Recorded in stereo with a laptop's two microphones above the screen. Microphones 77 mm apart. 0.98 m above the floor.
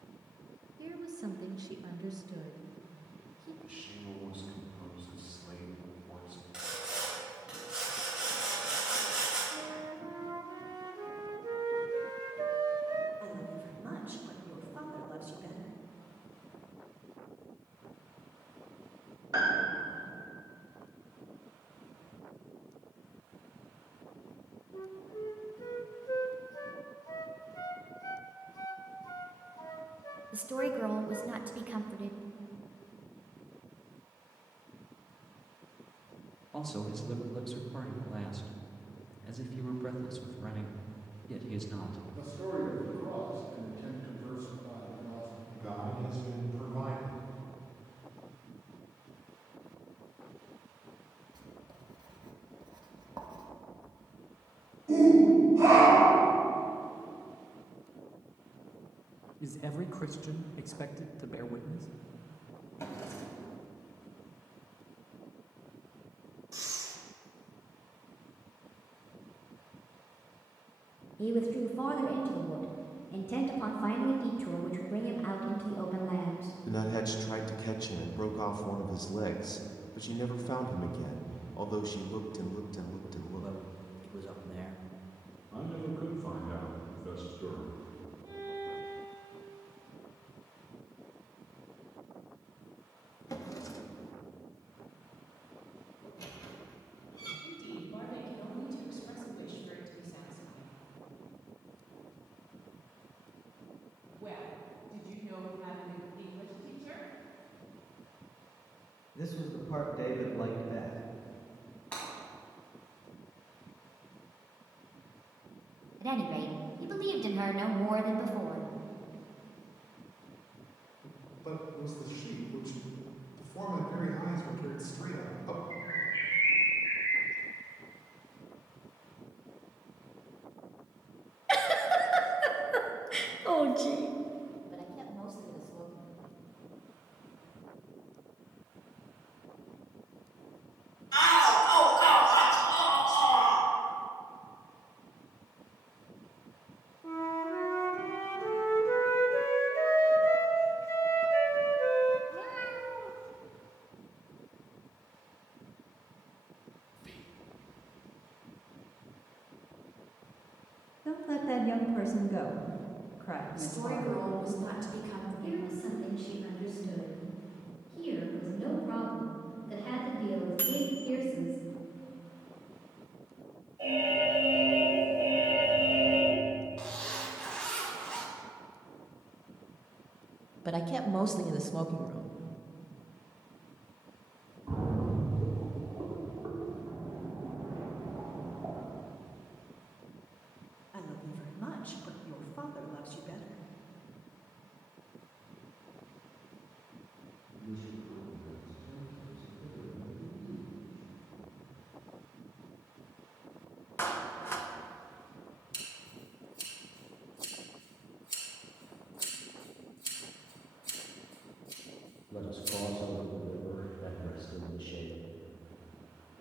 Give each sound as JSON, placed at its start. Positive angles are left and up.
{"t": 0.8, "sound": "a woman speaking", "side_deg": -60, "distance_m": 0.7}
{"t": 3.6, "sound": "a man speaking", "side_deg": -20, "distance_m": 3.0}
{"t": 6.5, "sound": "sawing", "side_deg": -10, "distance_m": 3.0}
{"t": 9.5, "sound": "a flute", "side_deg": -65, "distance_m": 0.6}
{"t": 13.2, "sound": "a woman speaking", "side_deg": -25, "distance_m": 1.4}
{"t": 19.3, "sound": "a piano", "side_deg": -55, "distance_m": 1.6}
{"t": 24.7, "sound": "a flute", "side_deg": 50, "distance_m": 0.6}
{"t": 30.3, "sound": "a woman speaking", "side_deg": -20, "distance_m": 0.6}
{"t": 36.5, "sound": "a man speaking", "side_deg": 5, "distance_m": 1.5}
{"t": 42.1, "sound": "a man speaking", "side_deg": -55, "distance_m": 2.0}
{"t": 45.5, "sound": "a man speaking", "side_deg": -10, "distance_m": 3.0}
{"t": 51.3, "sound": "writing", "side_deg": -70, "distance_m": 1.0}
{"t": 54.9, "sound": "a shout", "side_deg": -45, "distance_m": 3.0}
{"t": 59.4, "sound": "a man speaking", "side_deg": 40, "distance_m": 0.7}
{"t": 62.8, "sound": "a drawer", "side_deg": 40, "distance_m": 1.4}
{"t": 66.5, "sound": "breathing", "side_deg": -45, "distance_m": 0.9}
{"t": 71.2, "sound": "a woman speaking", "side_deg": 30, "distance_m": 0.6}
{"t": 76.7, "sound": "a man speaking", "side_deg": 60, "distance_m": 0.9}
{"t": 83.4, "sound": "a man speaking", "side_deg": -5, "distance_m": 0.8}
{"t": 85.5, "sound": "a man speaking", "side_deg": -5, "distance_m": 0.9}
{"t": 88.2, "sound": "a violin", "side_deg": -55, "distance_m": 2.5}
{"t": 93.3, "sound": "a drawer", "side_deg": 50, "distance_m": 0.5}
{"t": 96.0, "sound": "a squeak", "side_deg": 55, "distance_m": 1.3}
{"t": 97.4, "sound": "a woman speaking", "side_deg": 75, "distance_m": 2.5}
{"t": 104.1, "sound": "a woman speaking", "side_deg": -40, "distance_m": 1.4}
{"t": 109.2, "sound": "a man speaking", "side_deg": 50, "distance_m": 0.9}
{"t": 111.9, "sound": "breaking glass", "side_deg": 20, "distance_m": 2.5}
{"t": 116.0, "sound": "a woman speaking", "side_deg": -55, "distance_m": 1.1}
{"t": 121.0, "sound": "a man speaking", "side_deg": 70, "distance_m": 2.5}
{"t": 125.7, "sound": "a bird", "side_deg": 75, "distance_m": 1.6}
{"t": 131.5, "sound": "a giggle", "side_deg": 5, "distance_m": 0.8}
{"t": 134.7, "sound": "a woman speaking", "side_deg": -15, "distance_m": 1.5}
{"t": 141.1, "sound": "a shout", "side_deg": 70, "distance_m": 3.0}
{"t": 147.0, "sound": "a flute", "side_deg": 40, "distance_m": 1.3}
{"t": 152.3, "sound": "a cat meowing", "side_deg": 15, "distance_m": 1.3}
{"t": 157.0, "sound": "whispering", "side_deg": 5, "distance_m": 0.8}
{"t": 161.1, "sound": "a woman speaking", "side_deg": 35, "distance_m": 1.2}
{"t": 163.6, "sound": "a woman speaking", "side_deg": -70, "distance_m": 3.0}
{"t": 165.4, "sound": "a woman speaking", "side_deg": 10, "distance_m": 4.0}
{"t": 170.6, "sound": "a microwave", "side_deg": 25, "distance_m": 0.6}
{"t": 173.8, "sound": "an alarm", "side_deg": -70, "distance_m": 2.0}
{"t": 176.8, "sound": "a zipper", "side_deg": 10, "distance_m": 2.0}
{"t": 180.7, "sound": "a woman speaking", "side_deg": 10, "distance_m": 0.6}
{"t": 184.7, "sound": "a splash", "side_deg": -65, "distance_m": 2.5}
{"t": 190.9, "sound": "a woman speaking", "side_deg": 20, "distance_m": 1.0}
{"t": 197.5, "sound": "a man speaking", "side_deg": -80, "distance_m": 2.0}
{"t": 204.0, "sound": "a clap", "side_deg": 30, "distance_m": 0.6}
{"t": 205.7, "sound": "scissors", "side_deg": 65, "distance_m": 2.5}
{"t": 212.3, "sound": "a man speaking", "side_deg": 75, "distance_m": 0.8}